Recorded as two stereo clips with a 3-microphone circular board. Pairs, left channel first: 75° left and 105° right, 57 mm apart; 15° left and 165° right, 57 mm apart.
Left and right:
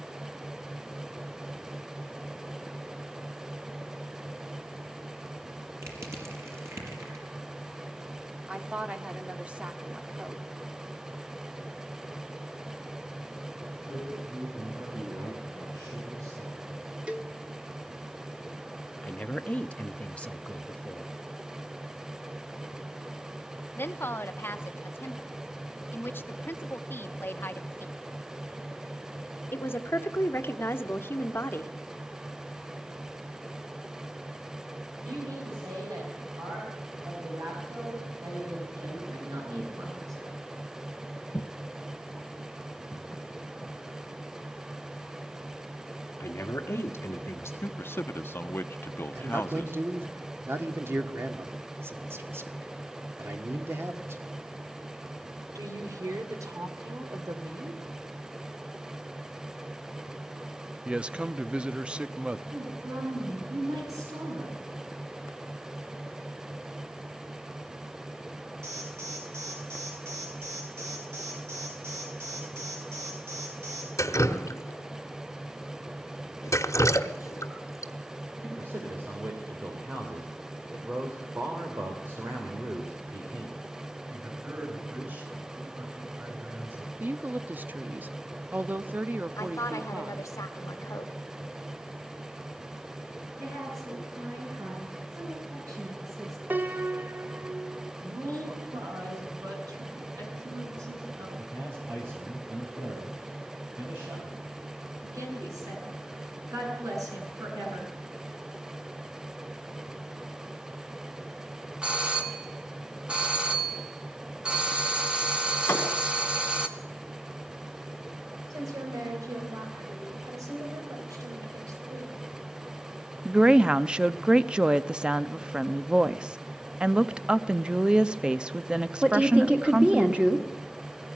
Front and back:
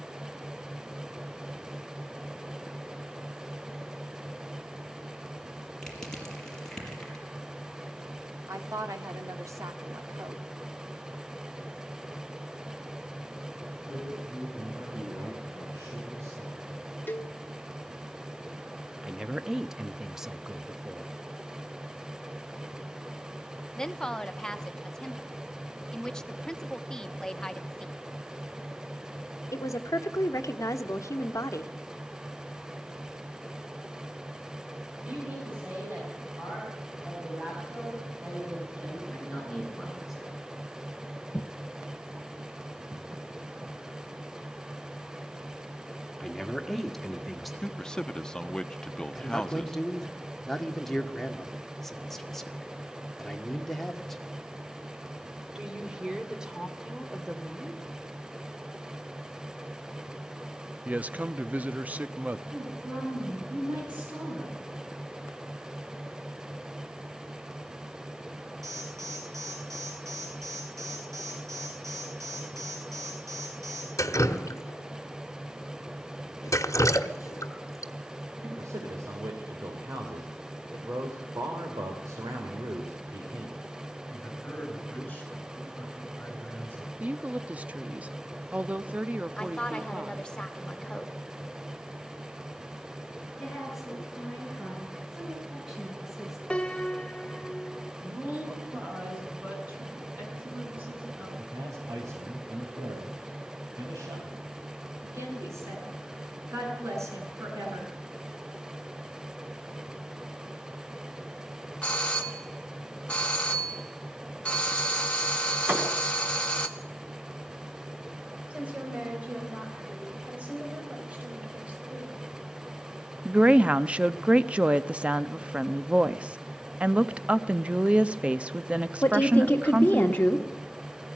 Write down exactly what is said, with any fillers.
I thought I had another sack in my coat. I never ate anything so good before. Then followed a passage in a temple, in which the principal theme played hide and seek. It was a perfectly recognizable human body. You mean to say that part of the laptop edited him and not me by myself? I never ate anything so too precipitous on which to build I'm houses. I'm not going to either. Not even to your grandmother, said Mister Smith. But I mean to have it. Do you hear the talking of the leaf? He has come to visit her sick mother. Oh, Brian, you might stop. Too precipitous on which to build houses, it rose far above the surrounding roofs to peek in. We have heard rich and unoccupied lands of the eucalyptus trees, although thirty or forty feet high. I thought I had high. Another sack in my coat. Dad says I have some affectionate assistant. Rule applies, but to His Excellency's house. To pass icing on the ferry and the shuttle. Again we said, God bless him forever. Since your marriage, you have not, I believe, had a single reproach to make against the queen. The greyhound showed great joy at the sound of a friendly voice, and looked up in Julia's face with an expression of confidence. What do you think it could be, Andrew?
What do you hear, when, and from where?
5.8 s crushing: 65° right, 5 m
8.5 s a woman speaking: 170° right, 1.3 m
13.8 s a man speaking: 125° right, 9 m
17.1 s a cowbell: 35° right, 1.1 m
19.0 s a woman speaking: 125° left, 0.5 m
23.8 s a woman speaking: 90° left, 0.9 m
29.5 s a woman speaking: 30° left, 1.1 m
35.0 s a man speaking: 105° right, 5.5 m
39.1 s a man speaking: 75° right, 9.5 m
41.3 s footsteps: 60° left, 0.8 m; by 45.5 s 155° left, 4.5 m
46.2 s a woman speaking: 105° left, 1.8 m
47.6 s a man speaking: 90° left, 0.6 m
49.1 s a man speaking: 70° right, 1.7 m
55.5 s a woman speaking: 85° right, 2 m
60.9 s a man speaking: 150° right, 0.5 m
62.5 s a woman speaking: 100° right, 6 m
68.6 s an alarm: 145° right, 7.5 m
74.0 s dripping: 45° left, 1.0 m
78.4 s a man speaking: 155° right, 3 m
84.1 s a man speaking: 55° right, 8.5 m
87.0 s a woman speaking: 125° right, 0.6 m
89.4 s a woman speaking: 95° left, 2.0 m
93.4 s a woman speaking: 80° right, 8 m
96.5 s a piano: 55° right, 0.5 m
98.0 s a woman speaking: 100° right, 6.5 m
101.4 s a man speaking: 155° right, 3.5 m
105.0 s a woman speaking: 130° right, 7.5 m
111.8 s a doorbell: 45° right, 1.6 m
115.7 s a thud: 135° left, 2.5 m
118.5 s a woman speaking: 100° right, 3.5 m
123.2 s a woman speaking: 150° right, 0.5 m
129.0 s a woman speaking: 40° right, 1.9 m